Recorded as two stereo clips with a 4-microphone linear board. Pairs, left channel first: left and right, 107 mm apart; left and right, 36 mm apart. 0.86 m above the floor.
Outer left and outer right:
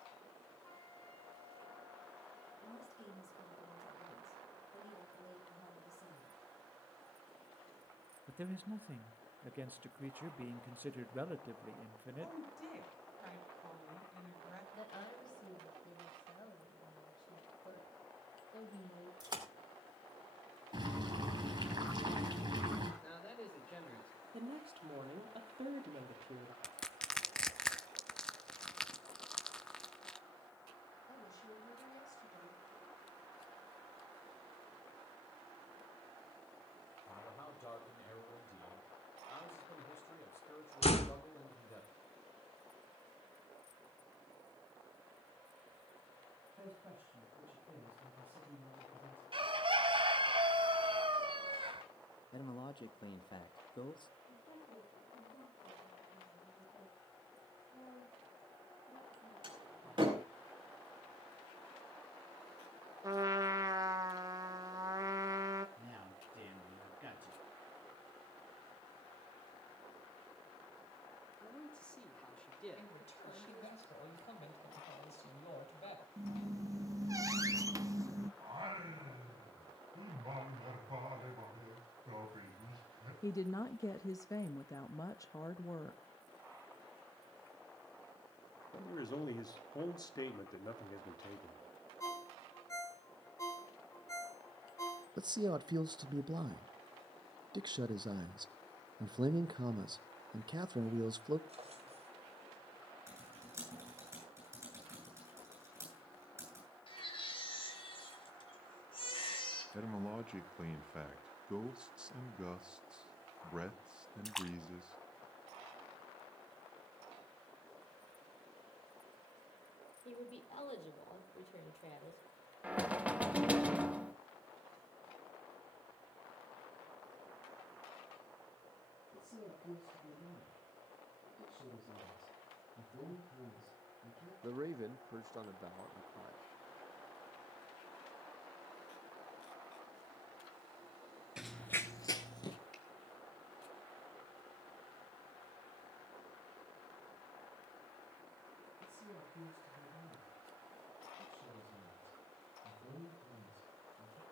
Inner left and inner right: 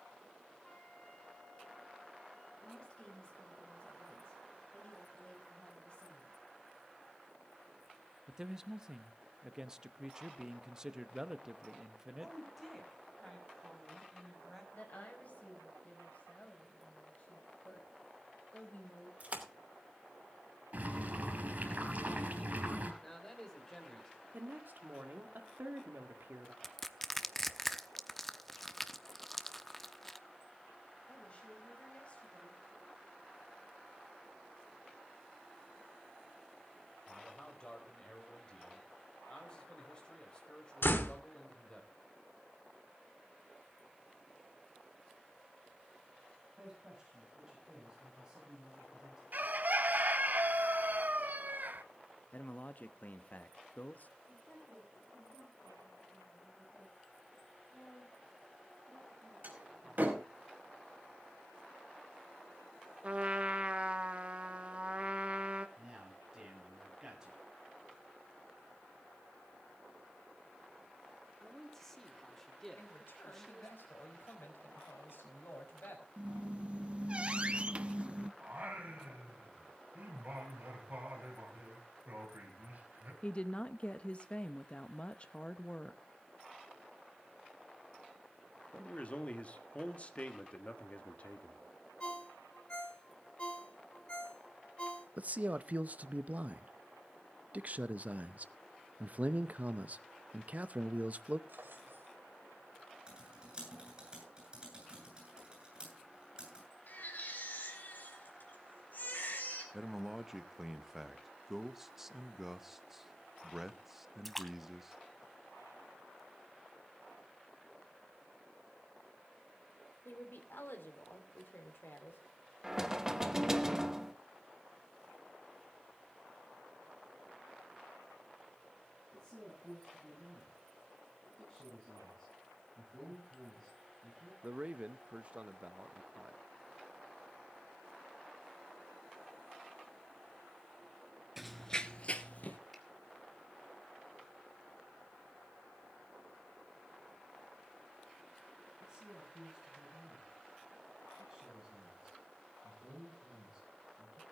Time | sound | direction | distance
0.6 | a flute | 20° left (ahead or behind) | 7 m
2.6 | a woman speaking | 30° left (ahead or behind) | 5 m
8.3 | a man speaking | 15° right (ahead or behind) | 0.8 m
12.2 | a woman speaking | 5° right (ahead or behind) | 4.5 m
14.7 | a woman speaking | 45° left (ahead or behind) | 5 m
19.2 | a splash | 45° right (ahead or behind) | 2.5 m
20.7 | boiling | 45° right (ahead or behind) | 4 m
23.0 | a man speaking | 15° left (ahead or behind) | 3 m
24.3 | a woman speaking | 60° right (ahead or behind) | 2 m
26.6 | crushing | 5° left (ahead or behind) | 0.7 m
31.1 | a woman speaking | 35° left (ahead or behind) | 4.5 m
37.1 | a man speaking | 25° left (ahead or behind) | 5 m
40.8 | a door slam | 75° left (ahead or behind) | 1.6 m
46.6 | a man speaking | 15° right (ahead or behind) | 6.5 m
49.3 | a bird | 55° right (ahead or behind) | 0.7 m
52.3 | a man speaking | 45° left (ahead or behind) | 0.8 m
54.2 | a woman speaking | 40° left (ahead or behind) | 6 m
59.4 | a door slam | 50° right (ahead or behind) | 4.5 m
63.0 | a trumpet | 35° right (ahead or behind) | 1.1 m
65.8 | a man speaking | 15° right (ahead or behind) | 8 m
71.4 | a man speaking | 10° left (ahead or behind) | 2 m
72.8 | a man speaking | 85° left | 4 m
76.2 | a squeak | 30° right (ahead or behind) | 0.5 m
78.4 | singing | 45° right (ahead or behind) | 5 m
83.2 | a woman speaking | 30° left (ahead or behind) | 0.6 m
88.7 | a man speaking | 40° left (ahead or behind) | 1.5 m
92.0 | a ringtone | 30° left (ahead or behind) | 3 m
95.2 | a man speaking | 45° right (ahead or behind) | 0.6 m
101.5 | a drawer | 70° right (ahead or behind) | 2 m
103.1 | typing on a keyboard | 25° right (ahead or behind) | 9.5 m
106.9 | a baby crying | 55° left (ahead or behind) | 3 m
109.7 | a man speaking | 10° right (ahead or behind) | 0.8 m
114.2 | a splash | 5° left (ahead or behind) | 0.9 m
120.0 | a woman speaking | 80° left | 2.5 m
122.6 | knocking | 15° right (ahead or behind) | 0.8 m
129.1 | a man speaking | 5° left (ahead or behind) | 9.5 m
134.4 | a man speaking | 35° right (ahead or behind) | 0.6 m
141.4 | running footsteps | 10° right (ahead or behind) | 0.8 m
142.7 | a finger snap | 5° left (ahead or behind) | 2.5 m
148.8 | a man speaking | 20° right (ahead or behind) | 7.5 m